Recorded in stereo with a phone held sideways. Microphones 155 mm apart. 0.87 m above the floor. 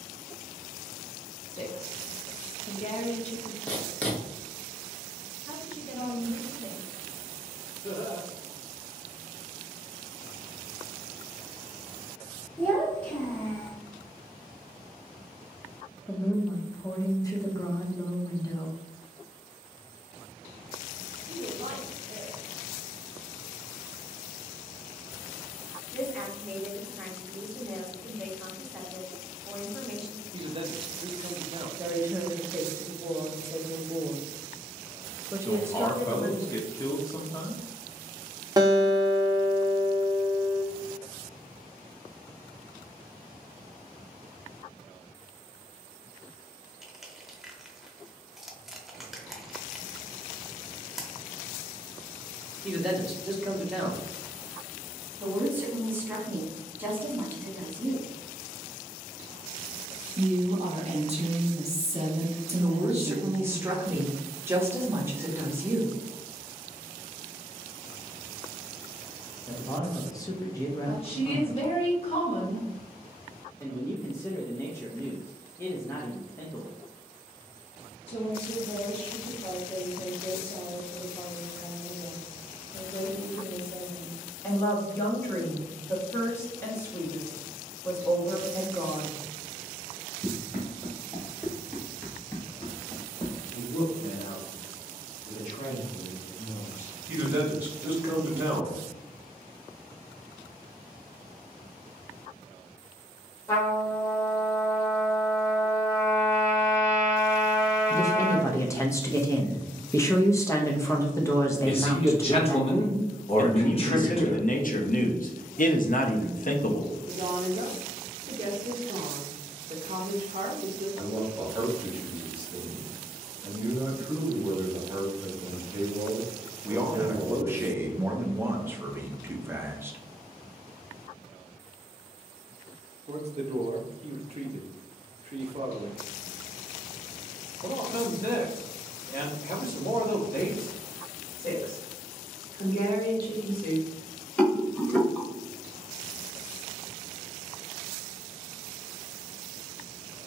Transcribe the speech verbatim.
six. Hungarian chicken strips. How did you get on with it? Yoga. The moonlight pouring through the broad low window. This activated is trying to use the nails to convey contraceptives or information. Very determined face to the wall and several walls. But so our fellows get killed sometimes? He's a dentist. Just come to town. The word certainly struck me, just as much as it does you. You are entering the seventh dimension. The word certainly struck me, just as much as it does you. At the bottom of the super geographic. She is very common. And when you consider the nature of news, it is not even thinkable. So once you finish, you can try to say great salad for the following family. And love's young tree, the first and sweetest, was over and gone. We looked now with a train of noise. He's a dentist. Just come to town. If anybody attempts to get in, be sure you stand in front of the doors they mount. Is he a gentleman? Or a contributor to the nature of news. It is not even thinkable. The dawn is up. The guest is gone. The cottage heart is good. I want the heart to choose its thing. And you're not truly whether the heart has been paywalled. We all had a glow shade more than once for being too fast. Towards the door, he retreated. Tree following. What all comes next? And have us some more of those dates? Six. Hungarian chicken soup.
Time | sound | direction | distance
1.5 | a woman speaking | 45° left (ahead or behind) | 0.6 m
3.7 | writing | 10° left (ahead or behind) | 0.8 m
5.5 | a woman speaking | 20° left (ahead or behind) | 1.7 m
7.8 | laughter | 30° left (ahead or behind) | 1.5 m
12.6 | a child speaking | 10° left (ahead or behind) | 1.7 m
16.1 | a woman speaking | 25° left (ahead or behind) | 0.6 m
21.3 | a woman speaking | 45° right (ahead or behind) | 1.0 m
25.9 | a woman speaking | centre (ahead or behind) | 1.5 m
30.3 | a man speaking | 35° right (ahead or behind) | 0.5 m
31.8 | a woman speaking | 15° right (ahead or behind) | 0.6 m
35.5 | a man speaking | 20° left (ahead or behind) | 0.5 m
38.6 | a guitar | 25° right (ahead or behind) | 0.8 m
46.8 | crushing | centre (ahead or behind) | 0.6 m
52.6 | a man speaking | 5° right (ahead or behind) | 1.2 m
55.2 | a woman speaking | 15° right (ahead or behind) | 1.0 m
60.2 | a woman speaking | 45° right (ahead or behind) | 1.1 m
62.6 | a woman speaking | 15° right (ahead or behind) | 1.1 m
69.5 | a man speaking | 20° left (ahead or behind) | 0.9 m
70.9 | a woman speaking | 40° left (ahead or behind) | 1.3 m
73.6 | a man speaking | 15° left (ahead or behind) | 0.6 m
78.1 | a woman speaking | 45° left (ahead or behind) | 1.0 m
84.4 | a woman speaking | 15° left (ahead or behind) | 1.2 m
90.2 | running footsteps | 15° right (ahead or behind) | 1.8 m
93.5 | a man speaking | 50° left (ahead or behind) | 1.5 m
97.1 | a man speaking | 15° right (ahead or behind) | 1.5 m
103.5 | a trumpet | 20° left (ahead or behind) | 1.9 m
107.9 | a woman speaking | 20° left (ahead or behind) | 0.7 m
111.7 | a man speaking | 40° left (ahead or behind) | 1.1 m
113.4 | a man speaking | 60° left (ahead or behind) | 0.6 m
117.1 | a woman speaking | 40° right (ahead or behind) | 0.8 m
121.0 | a man speaking | 10° right (ahead or behind) | 1.8 m
126.6 | a man speaking | 15° right (ahead or behind) | 0.7 m
133.1 | a man speaking | 45° right (ahead or behind) | 0.7 m
137.6 | a man speaking | 70° left (ahead or behind) | 1.1 m
141.4 | a woman speaking | 70° left (ahead or behind) | 1.5 m
144.4 | a rattle | 10° left (ahead or behind) | 0.7 m